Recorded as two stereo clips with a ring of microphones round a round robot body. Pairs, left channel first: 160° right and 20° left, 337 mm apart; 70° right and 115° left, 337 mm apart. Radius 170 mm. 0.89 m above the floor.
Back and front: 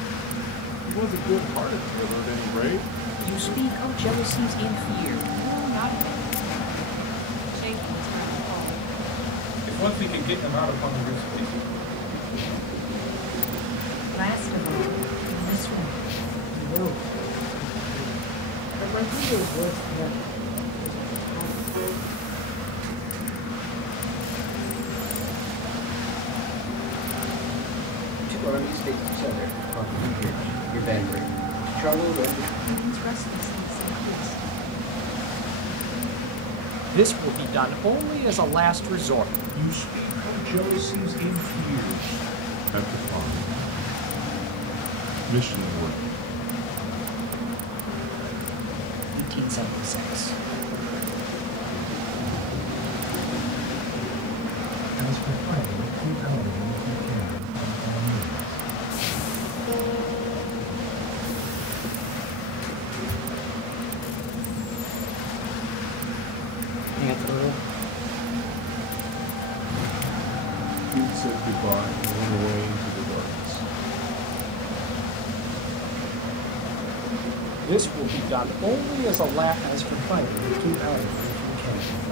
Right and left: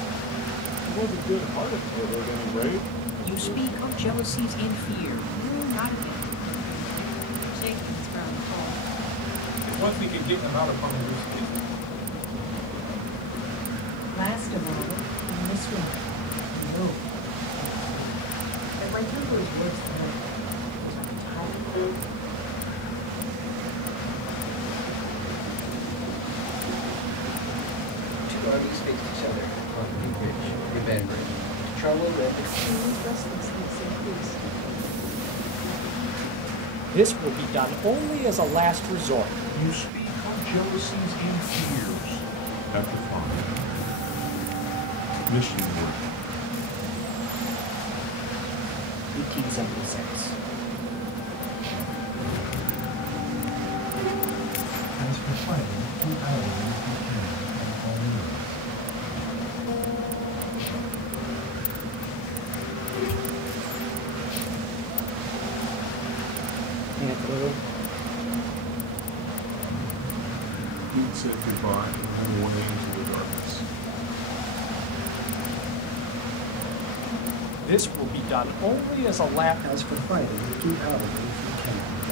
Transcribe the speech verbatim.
It was a good heart of you, at any rate. You speak of jealousies and fear. No, not a bit. Shaking is round the hall. Once we can get them out upon the loose places. Last of all, in this room, you will. And my leader was there. Two armies faced each other on the bridge, reverberating. Trouble that the king's restlessness increased. This will be done only as a last resort. You speak of jealousies and fears. Chapter five. Mission work. eighteen seventy-six. As for fighting, two elements prepared on mirrors. Anthony. Pete said goodbye and went away into the darkness. This will be done only as a lap as for fighting two hours if you can.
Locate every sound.
0.9 s a man speaking: 135° right, 0.8 m
3.2 s a man speaking: 105° right, 1.2 m
5.3 s a woman speaking: 20° right, 1.5 m
9.7 s a man speaking: 95° right, 5 m
14.1 s a woman speaking: 140° right, 2.5 m
16.5 s a woman speaking: 90° right, 3 m
21.7 s a piano: 15° right, 1.5 m
28.2 s a man speaking: 60° right, 4.5 m
32.6 s a woman speaking: 170° right, 2.5 m
36.9 s a man speaking: 50° left, 0.8 m
39.5 s a man speaking: 35° right, 4.5 m
42.7 s a man speaking: 25° right, 1.5 m
49.1 s a man speaking: 30° left, 1.9 m
55.0 s a man speaking: 30° right, 6 m
59.7 s a guitar: 105° right, 3.5 m
63.1 s a pop: 55° right, 3 m
67.0 s a man speaking: 170° right, 0.6 m
70.9 s a man speaking: 90° left, 1.0 m
77.7 s a man speaking: 55° right, 1.3 m
79.6 s a man speaking: 60° left, 1.4 m